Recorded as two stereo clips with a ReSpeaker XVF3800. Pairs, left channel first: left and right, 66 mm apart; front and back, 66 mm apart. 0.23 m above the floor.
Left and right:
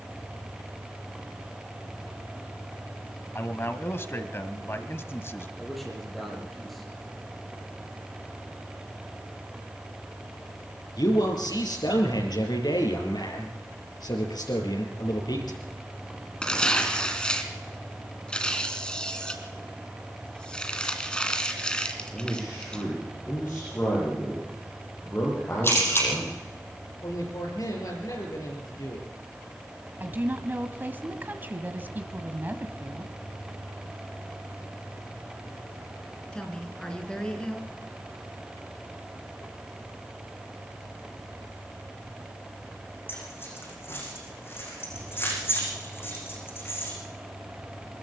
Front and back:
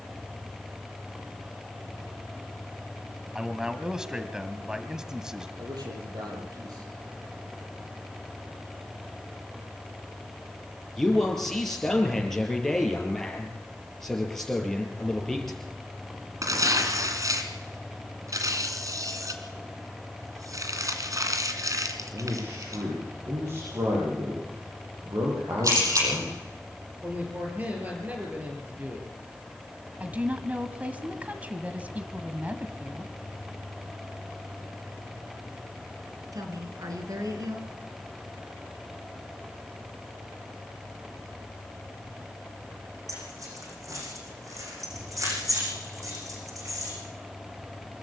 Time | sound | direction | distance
3.4 | a man speaking | 105° left | 1.4 m
5.6 | a man speaking | straight behind | 8 m
11.0 | a man speaking | 85° left | 4.5 m
16.4 | tearing paper | 165° left | 2.5 m
22.1 | a man speaking | 150° left | 7 m
25.6 | a camera shutter | 145° left | 7 m
27.0 | a man speaking | 115° left | 5 m
30.0 | a woman speaking | 125° right | 1.3 m
36.3 | a woman speaking | 165° left | 3.5 m
43.1 | keys jangling | 145° left | 9.5 m